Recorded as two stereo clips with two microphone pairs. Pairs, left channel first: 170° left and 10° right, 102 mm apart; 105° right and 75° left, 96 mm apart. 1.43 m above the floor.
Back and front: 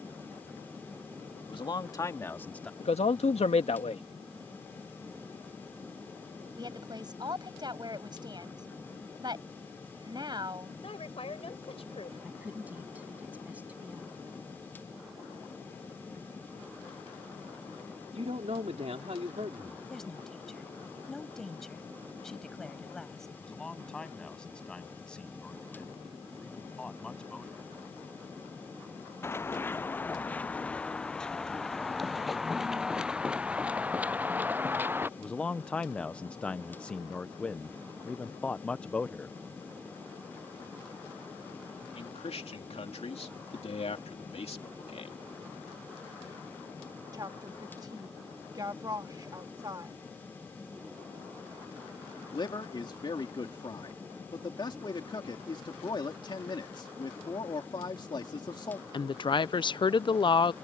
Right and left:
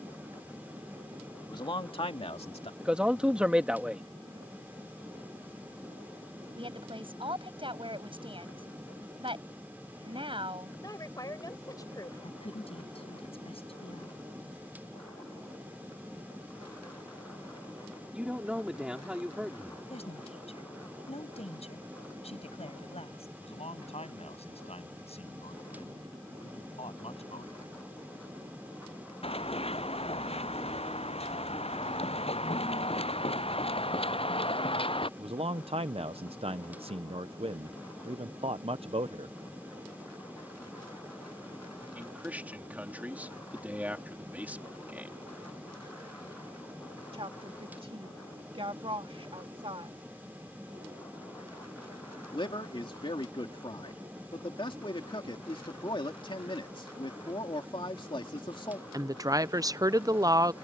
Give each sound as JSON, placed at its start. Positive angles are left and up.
{"t": 1.5, "sound": "a man speaking", "azimuth_deg": -155}
{"t": 2.8, "sound": "a man speaking", "azimuth_deg": 155}
{"t": 6.5, "sound": "a woman speaking", "azimuth_deg": 40}
{"t": 10.8, "sound": "a woman speaking", "azimuth_deg": -160}
{"t": 12.2, "sound": "a woman speaking", "azimuth_deg": -85}
{"t": 18.1, "sound": "a man speaking", "azimuth_deg": -10}
{"t": 19.9, "sound": "a woman speaking", "azimuth_deg": -105}
{"t": 23.4, "sound": "a man speaking", "azimuth_deg": -105}
{"t": 29.2, "sound": "running footsteps", "azimuth_deg": -120}
{"t": 35.2, "sound": "a man speaking", "azimuth_deg": 95}
{"t": 42.0, "sound": "a man speaking", "azimuth_deg": 145}
{"t": 47.1, "sound": "a woman speaking", "azimuth_deg": 45}
{"t": 52.3, "sound": "a man speaking", "azimuth_deg": -145}
{"t": 58.9, "sound": "a woman speaking", "azimuth_deg": 125}